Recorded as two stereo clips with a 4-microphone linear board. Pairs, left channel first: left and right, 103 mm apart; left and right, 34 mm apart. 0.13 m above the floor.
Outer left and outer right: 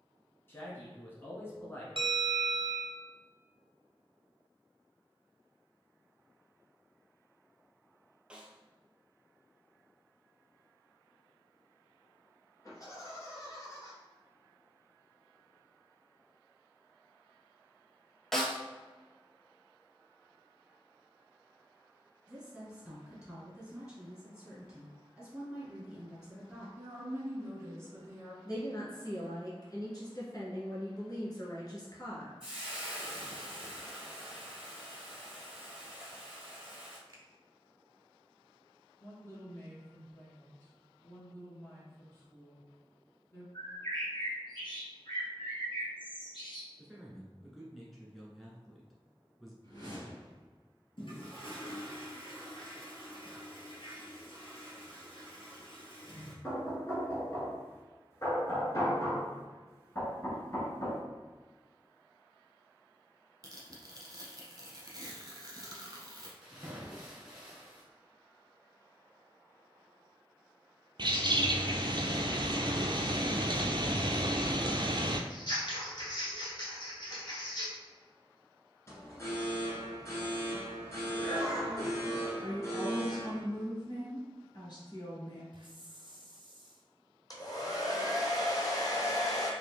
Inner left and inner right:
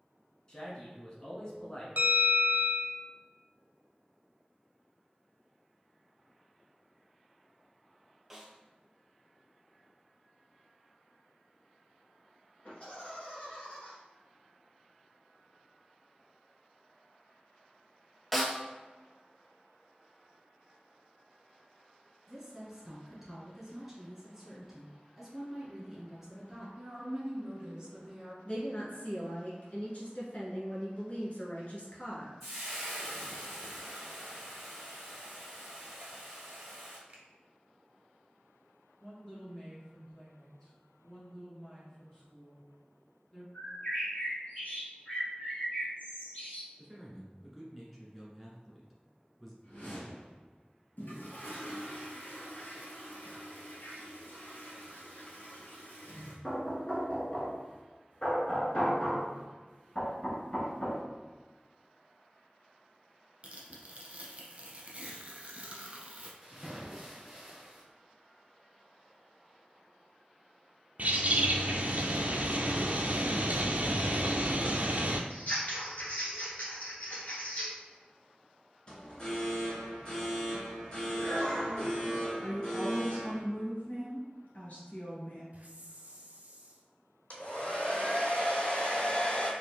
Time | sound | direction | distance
0.5 | a man speaking | 20° left (ahead or behind) | 1.2 m
2.0 | a bell | 70° right (ahead or behind) | 0.8 m
8.3 | a snare drum | 10° right (ahead or behind) | 0.6 m
12.6 | laughter | 35° left (ahead or behind) | 1.8 m
18.3 | a snare drum | 5° left (ahead or behind) | 0.6 m
22.3 | a woman speaking | 10° right (ahead or behind) | 1.9 m
26.8 | a woman speaking | 25° right (ahead or behind) | 1.4 m
28.4 | a woman speaking | 40° left (ahead or behind) | 1.5 m
32.4 | frying | 5° right (ahead or behind) | 1.5 m
37.1 | a finger snap | 40° right (ahead or behind) | 1.3 m
39.0 | a woman speaking | 20° left (ahead or behind) | 1.8 m
43.5 | a bird | 50° left (ahead or behind) | 1.7 m
46.8 | a man speaking | centre (ahead or behind) | 1.2 m
49.6 | a whoosh | 45° left (ahead or behind) | 1.5 m
51.0 | a toilet flushing | 60° left (ahead or behind) | 1.2 m
56.4 | knocking | 30° left (ahead or behind) | 1.2 m
63.4 | tearing paper | 40° right (ahead or behind) | 1.2 m
66.4 | a splash | 5° right (ahead or behind) | 1.5 m
71.0 | a bird | 55° right (ahead or behind) | 0.5 m
75.3 | scissors | 50° left (ahead or behind) | 1.6 m
78.9 | an alarm | 30° left (ahead or behind) | 1.1 m
82.4 | a woman speaking | 50° left (ahead or behind) | 1.8 m
85.5 | a hiss | 55° right (ahead or behind) | 0.7 m
87.3 | a hair dryer | 40° left (ahead or behind) | 0.9 m